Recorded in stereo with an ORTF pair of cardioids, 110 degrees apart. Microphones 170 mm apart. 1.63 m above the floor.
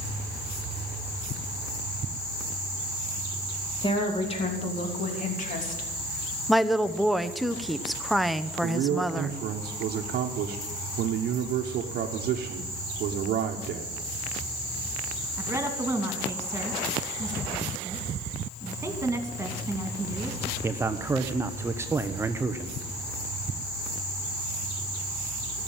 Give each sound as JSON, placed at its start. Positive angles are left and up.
{"t": 3.8, "sound": "a woman speaking", "azimuth_deg": 30, "distance_m": 3.0}
{"t": 6.5, "sound": "a woman speaking", "azimuth_deg": 0, "distance_m": 0.7}
{"t": 8.6, "sound": "a man speaking", "azimuth_deg": -70, "distance_m": 1.2}
{"t": 15.4, "sound": "a woman speaking", "azimuth_deg": -15, "distance_m": 2.5}
{"t": 20.6, "sound": "a man speaking", "azimuth_deg": -15, "distance_m": 0.7}